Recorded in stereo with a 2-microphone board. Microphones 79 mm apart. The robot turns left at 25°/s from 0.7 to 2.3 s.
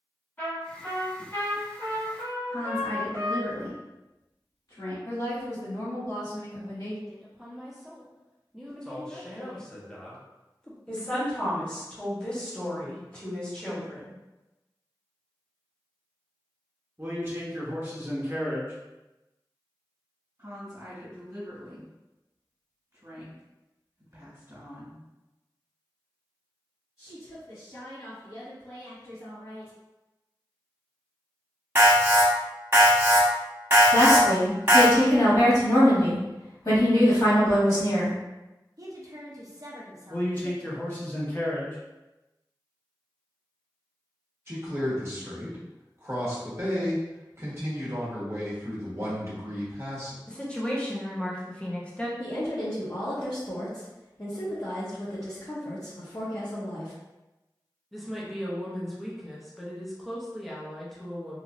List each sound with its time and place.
0.4 s a trumpet: 155° left, 2.0 m; by 3.5 s 115° left, 2.0 m
2.5 s a woman speaking: 55° left (ahead or behind), 1.9 m
5.0 s a woman speaking: 55° left (ahead or behind), 1.9 m
7.1 s a woman speaking: centre (ahead or behind), 1.5 m
8.7 s a man speaking: 10° left (ahead or behind), 0.8 m
10.9 s a woman speaking: 15° left (ahead or behind), 1.2 m
17.0 s a man speaking: 30° right (ahead or behind), 1.0 m
20.4 s a woman speaking: 40° right (ahead or behind), 1.4 m
27.0 s a woman speaking: 35° left (ahead or behind), 1.7 m
31.8 s an alarm: 35° right (ahead or behind), 1.1 m
33.9 s a woman speaking: 45° left (ahead or behind), 1.4 m
38.8 s a woman speaking: 45° right (ahead or behind), 0.6 m
40.1 s a man speaking: 25° left (ahead or behind), 0.7 m
44.5 s a man speaking: 35° right (ahead or behind), 1.1 m
50.3 s a woman speaking: 15° left (ahead or behind), 0.6 m
52.2 s a woman speaking: 40° left (ahead or behind), 0.8 m
57.9 s a woman speaking: centre (ahead or behind), 0.6 m